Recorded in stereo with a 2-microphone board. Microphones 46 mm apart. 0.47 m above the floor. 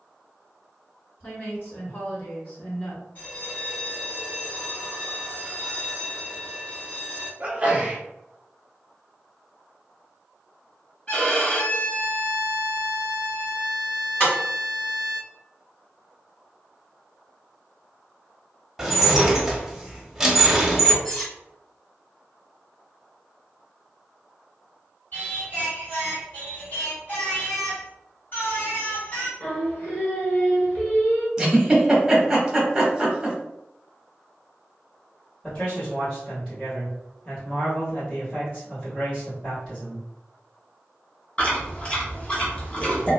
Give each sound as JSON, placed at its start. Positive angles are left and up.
{"t": 1.2, "sound": "a woman speaking", "side_deg": 55, "distance_m": 1.8}
{"t": 3.1, "sound": "a bell", "side_deg": 45, "distance_m": 1.5}
{"t": 7.4, "sound": "a sneeze", "side_deg": -25, "distance_m": 0.9}
{"t": 11.1, "sound": "a violin", "side_deg": 25, "distance_m": 0.8}
{"t": 14.2, "sound": "breaking glass", "side_deg": 30, "distance_m": 1.9}
{"t": 18.8, "sound": "dishes clattering", "side_deg": -10, "distance_m": 0.6}
{"t": 21.1, "sound": "cutlery clinking", "side_deg": 10, "distance_m": 1.6}
{"t": 25.1, "sound": "singing", "side_deg": 40, "distance_m": 1.7}
{"t": 29.4, "sound": "singing", "side_deg": 45, "distance_m": 1.0}
{"t": 31.4, "sound": "a giggle", "side_deg": -10, "distance_m": 1.0}
{"t": 35.4, "sound": "a man speaking", "side_deg": 20, "distance_m": 1.9}
{"t": 41.4, "sound": "chewing", "side_deg": 25, "distance_m": 0.8}